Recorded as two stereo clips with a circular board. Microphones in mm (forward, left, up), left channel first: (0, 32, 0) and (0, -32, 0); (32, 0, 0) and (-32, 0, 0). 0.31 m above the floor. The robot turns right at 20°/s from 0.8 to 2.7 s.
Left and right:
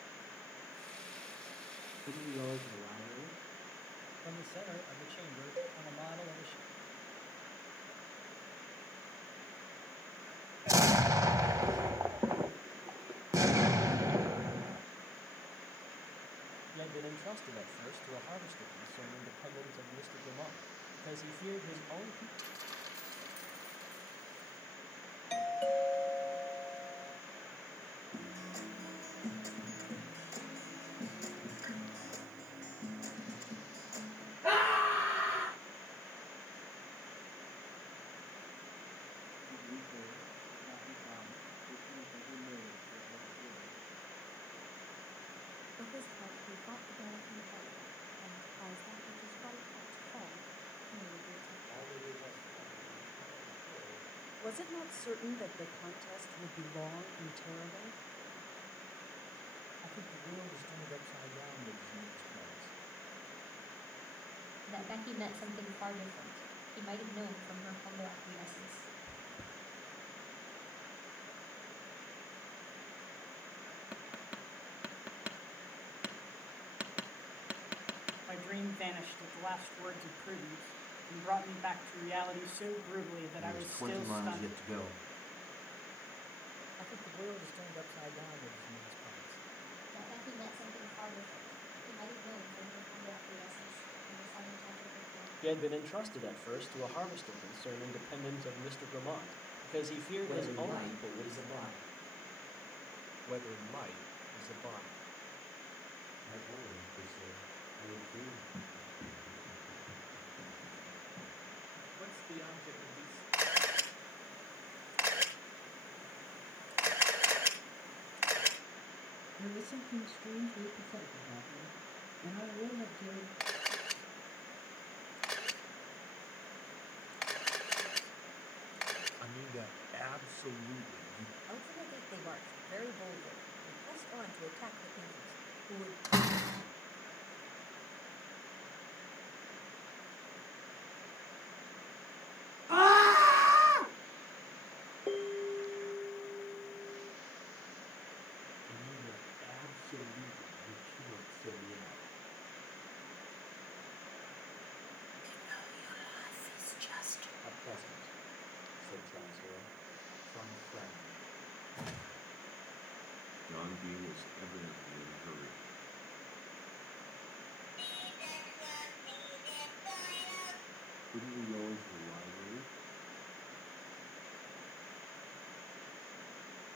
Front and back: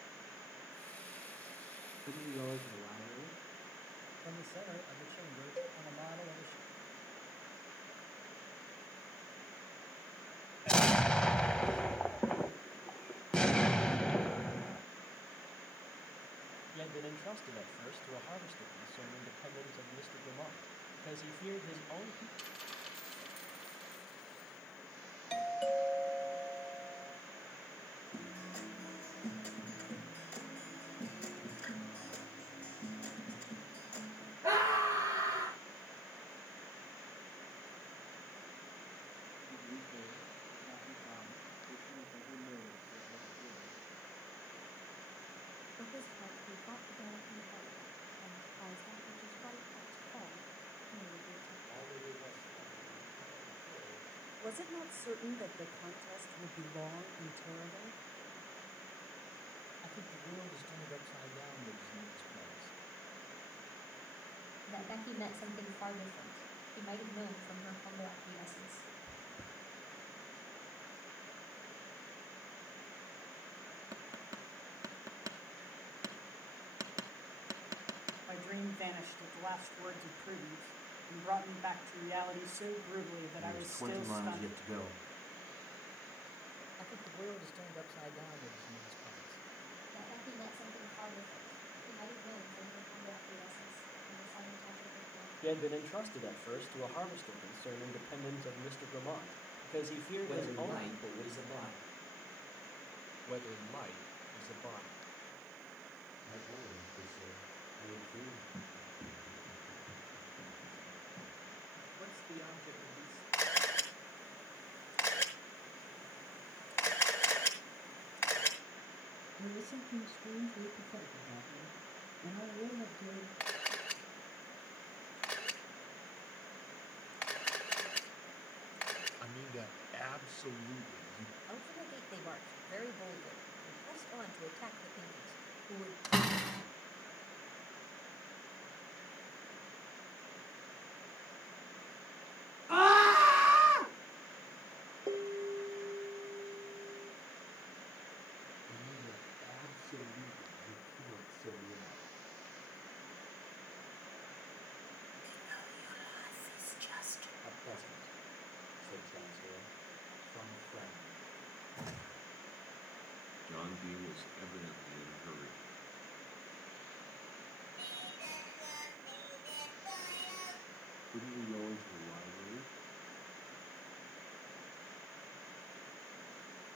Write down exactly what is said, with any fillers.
Could you go to the library? From the center of the chamber on a model of a ship. He had been entrusted at first to a harvester concerning the pendants of Mister Lamont, because he feared his own people. With his head he fought the bear from the head, and as that which is right ought to fall, he made the attack. Was it not certain that the contest would be long and terrible? I think the world is turned upside down with these plans. That Becky meant something far different. He might have known from her humble acquiescence. My dream vanished at the last words of Prudence and brought me back to reality so brutally that I was still stunned. twenty miles yet to go. I think the world is turned upside down with these plans. That Becky meant something far different. He might have known from her humble acquiescence and the silent touch of her hand. He had been entrusted at first to a harvester concerning the pendants of Mister Lamont, because he feared his own people would survive. Whether might is a body. As always, they say, I will see. What's the object of these? There is something strangely pathetic about me, and I would have good. I mean that absolutely. Out from the gate they marched, very boldly, and pressed on to attack the Pinkies, who would... Ah! I mean that absolutely. You can't say that. They know your life is just a present. Said Transfer, from a friend. John Dean was evidently in a hurry. Couldn't we go into the library?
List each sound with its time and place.
2.1 s a man speaking: 120° right, 2.5 m; by 3.4 s 110° right, 2.5 m
4.2 s a man speaking: 165° right, 1.8 m
5.6 s a cowbell: 95° right, 1.8 m
10.7 s an explosion: 75° right, 0.6 m
16.7 s a man speaking: 70° right, 1.3 m
22.4 s a dropped coin: 95° right, 3.5 m
25.3 s a doorbell: 60° left, 1.4 m
28.1 s a guitar: 70° right, 4 m
34.4 s a scream: 135° right, 5.5 m
39.5 s a man speaking: 75° right, 5 m
45.8 s a woman speaking: 55° right, 1.7 m
51.7 s a man speaking: 100° right, 7 m
54.4 s a woman speaking: 160° left, 1.0 m
59.8 s a man speaking: 85° right, 2 m
64.7 s a woman speaking: 30° right, 2 m
69.1 s chewing: 135° right, 2 m
73.9 s tapping: 160° right, 0.9 m
78.3 s a man speaking: 145° right, 2.5 m
83.4 s a man speaking: 130° right, 2.5 m
86.8 s a man speaking: 70° right, 1.3 m
89.9 s a woman speaking: 115° right, 8 m
95.4 s a man speaking: 10° left, 1.4 m
100.3 s a man speaking: 95° right, 6.5 m
103.3 s a man speaking: 50° right, 1.3 m
106.3 s a man speaking: 125° right, 7 m
108.5 s running footsteps: 120° right, 3 m; by 111.9 s 145° right, 8 m
112.0 s a man speaking: 140° right, 4 m
113.3 s a camera shutter: 45° right, 2.5 m
119.4 s a woman speaking: 165° right, 4 m
123.4 s a camera shutter: 20° left, 1.3 m
129.2 s a man speaking: 75° right, 1.0 m
131.5 s a woman speaking: 75° right, 1.5 m
136.0 s a door slam: 90° right, 2 m
142.7 s a scream: 110° right, 3.5 m
145.1 s a bell: 145° right, 1.8 m
148.7 s a man speaking: 160° right, 7 m
155.2 s whispering: 145° right, 1.6 m
157.4 s a man speaking: 135° right, 7.5 m
161.8 s a whoosh: 175° right, 1.7 m
163.5 s a man speaking: 105° right, 3 m
167.8 s singing: 135° right, 6.5 m
171.1 s a man speaking: 75° right, 2.5 m